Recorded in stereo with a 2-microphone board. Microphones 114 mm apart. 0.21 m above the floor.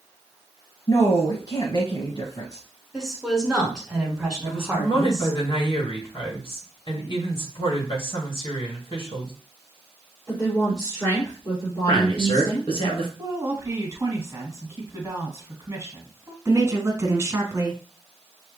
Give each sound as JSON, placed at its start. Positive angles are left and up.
{"t": 0.9, "sound": "a woman speaking", "side_deg": 35, "distance_m": 1.2}
{"t": 2.9, "sound": "a woman speaking", "side_deg": -5, "distance_m": 2.0}
{"t": 4.4, "sound": "a woman speaking", "side_deg": 50, "distance_m": 2.5}
{"t": 10.3, "sound": "a woman speaking", "side_deg": 35, "distance_m": 3.0}
{"t": 11.9, "sound": "a man speaking", "side_deg": 50, "distance_m": 1.9}
{"t": 13.2, "sound": "a woman speaking", "side_deg": -25, "distance_m": 1.5}
{"t": 16.4, "sound": "a woman speaking", "side_deg": -25, "distance_m": 1.9}